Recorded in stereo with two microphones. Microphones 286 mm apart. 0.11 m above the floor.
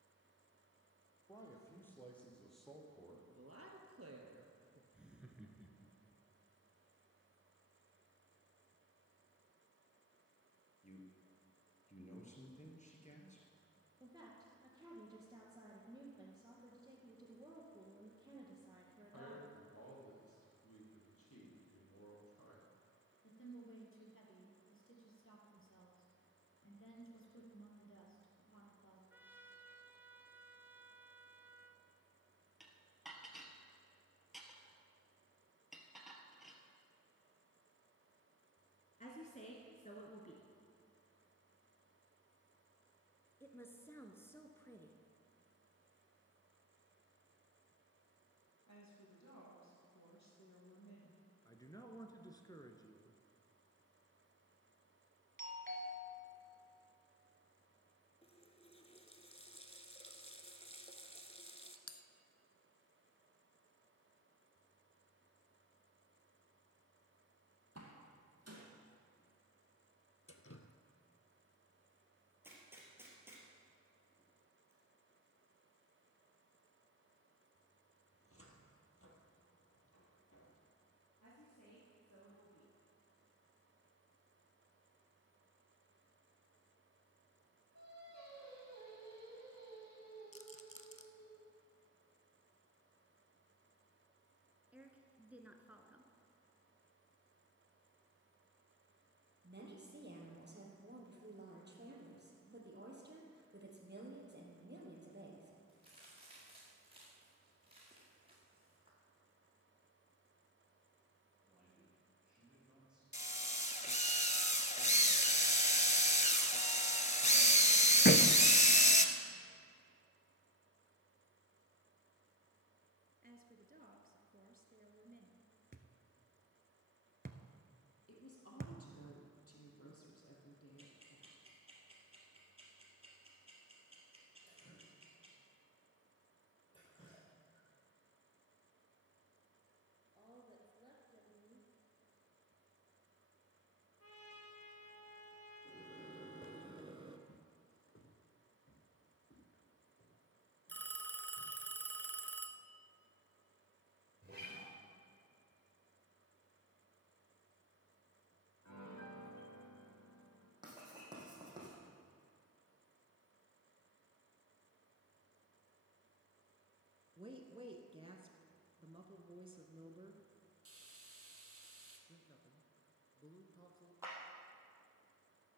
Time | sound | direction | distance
1.3 | a man speaking | 15° left (ahead or behind) | 2.5 m
3.4 | a woman speaking | 55° right (ahead or behind) | 2 m
4.9 | laughter | 5° right (ahead or behind) | 1.1 m
10.8 | a man speaking | 25° left (ahead or behind) | 2.5 m
14.0 | a woman speaking | 10° right (ahead or behind) | 2 m
19.1 | a man speaking | 55° left (ahead or behind) | 4 m
23.2 | a woman speaking | 50° left (ahead or behind) | 3 m
29.1 | a trumpet | 5° right (ahead or behind) | 1.0 m
32.6 | dishes clattering | centre (ahead or behind) | 1.7 m
39.0 | a woman speaking | 25° left (ahead or behind) | 1.4 m
43.4 | a woman speaking | 10° left (ahead or behind) | 1.1 m
48.7 | a woman speaking | 75° left (ahead or behind) | 5 m
51.5 | a man speaking | 15° left (ahead or behind) | 1.2 m
55.4 | a doorbell | 30° right (ahead or behind) | 2 m
58.2 | a running tap | 20° left (ahead or behind) | 0.9 m
61.9 | a bell | 55° left (ahead or behind) | 0.8 m
67.8 | a door slam | 60° right (ahead or behind) | 2.5 m
70.3 | dripping | 55° left (ahead or behind) | 0.8 m
72.4 | a gunshot | 10° right (ahead or behind) | 2.5 m
78.1 | a cupboard door | 55° left (ahead or behind) | 1.7 m
81.2 | a woman speaking | 60° left (ahead or behind) | 4 m
87.8 | singing | 70° left (ahead or behind) | 5.5 m
90.3 | a rattle | 60° left (ahead or behind) | 0.8 m
94.7 | a woman speaking | 5° right (ahead or behind) | 1.1 m
99.4 | a woman speaking | 40° right (ahead or behind) | 3 m
105.7 | a crack | 20° right (ahead or behind) | 5 m
111.5 | a man speaking | 5° right (ahead or behind) | 5.5 m
113.1 | a drill | 25° left (ahead or behind) | 0.8 m
118.0 | a thud | 35° left (ahead or behind) | 0.9 m
123.2 | a woman speaking | 30° right (ahead or behind) | 1.3 m
125.7 | a thud | 30° right (ahead or behind) | 0.9 m
128.1 | a woman speaking | 55° left (ahead or behind) | 3 m
130.8 | ticking | 20° right (ahead or behind) | 3 m
134.5 | dripping | 20° left (ahead or behind) | 4.5 m
140.2 | a woman speaking | 15° right (ahead or behind) | 2.5 m
144.0 | a trumpet | 60° left (ahead or behind) | 1.4 m
145.7 | a microwave | 20° right (ahead or behind) | 1.0 m
147.3 | footsteps | 55° left (ahead or behind) | 1.5 m
150.7 | a phone ringing | 5° left (ahead or behind) | 0.7 m
154.2 | a guitar | 35° right (ahead or behind) | 4.5 m
158.7 | a piano | 85° left | 2.5 m
160.6 | writing | 15° right (ahead or behind) | 4.5 m
167.2 | a woman speaking | 20° right (ahead or behind) | 1.1 m
170.7 | frying | 55° right (ahead or behind) | 1.6 m
172.1 | a man speaking | 15° left (ahead or behind) | 1.2 m
174.0 | a clap | 10° right (ahead or behind) | 3.5 m